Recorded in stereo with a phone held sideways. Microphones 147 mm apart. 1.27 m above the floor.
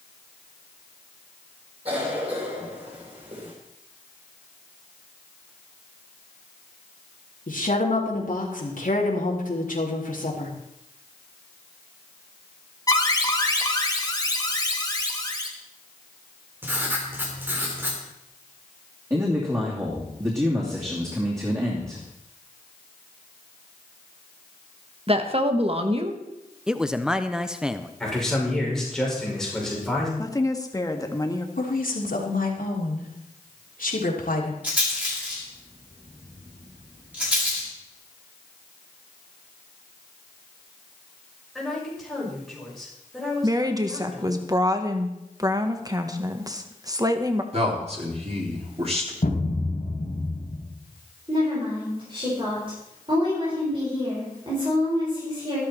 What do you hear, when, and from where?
1.9 s a cough: 40° right (ahead or behind), 4.5 m
7.5 s a woman speaking: 60° left (ahead or behind), 2.5 m
12.9 s an alarm: 25° left (ahead or behind), 1.6 m
16.6 s writing: 15° right (ahead or behind), 3.5 m
19.1 s a man speaking: 20° right (ahead or behind), 2.5 m
25.1 s a woman speaking: 40° right (ahead or behind), 1.4 m
26.7 s a man speaking: 5° right (ahead or behind), 0.8 m
28.0 s a man speaking: 5° left (ahead or behind), 5.5 m
30.2 s a woman speaking: 25° left (ahead or behind), 1.5 m
31.6 s a woman speaking: 70° left (ahead or behind), 3 m
34.6 s a rattle: 10° right (ahead or behind), 8 m
41.5 s a woman speaking: centre (ahead or behind), 6.5 m
43.4 s a woman speaking: 25° right (ahead or behind), 1.3 m
47.5 s a man speaking: 45° right (ahead or behind), 3 m
49.2 s a thud: 60° left (ahead or behind), 3.5 m
51.3 s a woman speaking: 35° right (ahead or behind), 5 m